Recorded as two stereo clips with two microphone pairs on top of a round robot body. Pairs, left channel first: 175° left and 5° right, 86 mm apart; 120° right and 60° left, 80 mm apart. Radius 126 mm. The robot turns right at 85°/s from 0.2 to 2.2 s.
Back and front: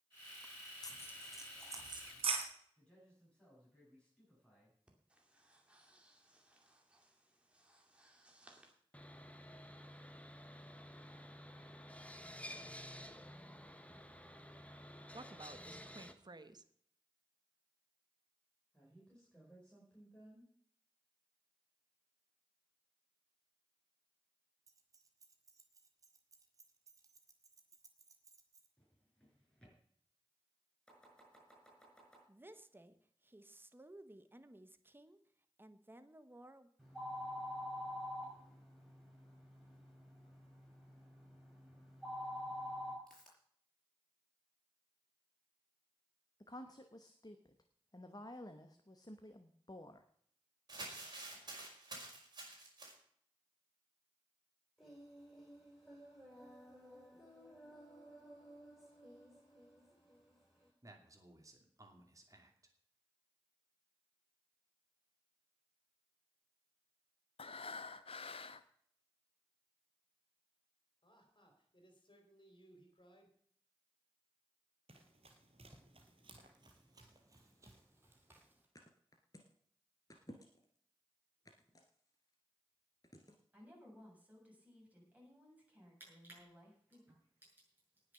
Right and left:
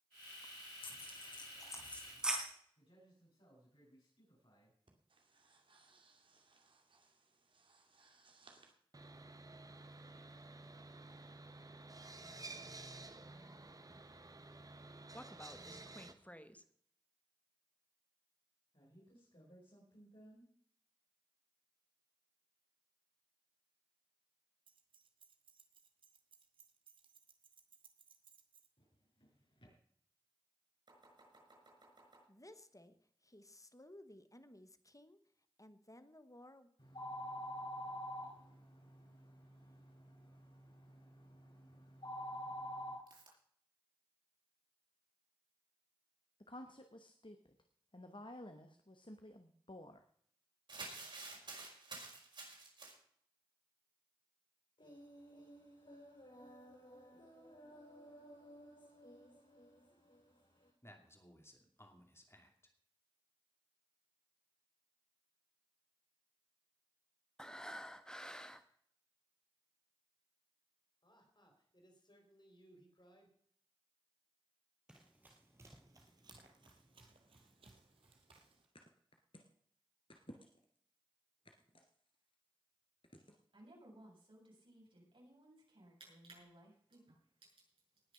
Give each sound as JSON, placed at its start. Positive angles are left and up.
{"t": 0.8, "sound": "tearing paper", "azimuth_deg": -140, "distance_m": 2.5}
{"t": 2.8, "sound": "a man speaking", "azimuth_deg": -105, "distance_m": 6.5}
{"t": 4.9, "sound": "breathing", "azimuth_deg": 70, "distance_m": 2.5}
{"t": 8.9, "sound": "sawing", "azimuth_deg": 100, "distance_m": 1.3}
{"t": 15.1, "sound": "a woman speaking", "azimuth_deg": -50, "distance_m": 1.2}
{"t": 18.7, "sound": "a woman speaking", "azimuth_deg": -110, "distance_m": 5.0}
{"t": 24.7, "sound": "keys jangling", "azimuth_deg": 45, "distance_m": 1.6}
{"t": 28.8, "sound": "a drawer", "azimuth_deg": -105, "distance_m": 6.0}
{"t": 30.9, "sound": "chopping", "azimuth_deg": 90, "distance_m": 6.5}
{"t": 32.3, "sound": "a woman speaking", "azimuth_deg": -75, "distance_m": 1.2}
{"t": 36.8, "sound": "a phone ringing", "azimuth_deg": -95, "distance_m": 5.5}
{"t": 43.1, "sound": "a pop", "azimuth_deg": 85, "distance_m": 5.5}
{"t": 46.4, "sound": "a woman speaking", "azimuth_deg": -145, "distance_m": 1.1}
{"t": 50.7, "sound": "crumpling", "azimuth_deg": 35, "distance_m": 5.5}
{"t": 54.8, "sound": "singing", "azimuth_deg": -100, "distance_m": 10.0}
{"t": 60.8, "sound": "a man speaking", "azimuth_deg": -60, "distance_m": 2.5}
{"t": 67.4, "sound": "breathing", "azimuth_deg": 155, "distance_m": 0.5}
{"t": 71.0, "sound": "a man speaking", "azimuth_deg": -155, "distance_m": 4.0}
{"t": 74.9, "sound": "running footsteps", "azimuth_deg": -25, "distance_m": 1.4}
{"t": 78.8, "sound": "a thud", "azimuth_deg": -135, "distance_m": 1.4}
{"t": 83.5, "sound": "a woman speaking", "azimuth_deg": 65, "distance_m": 7.5}
{"t": 86.0, "sound": "crushing", "azimuth_deg": 60, "distance_m": 7.0}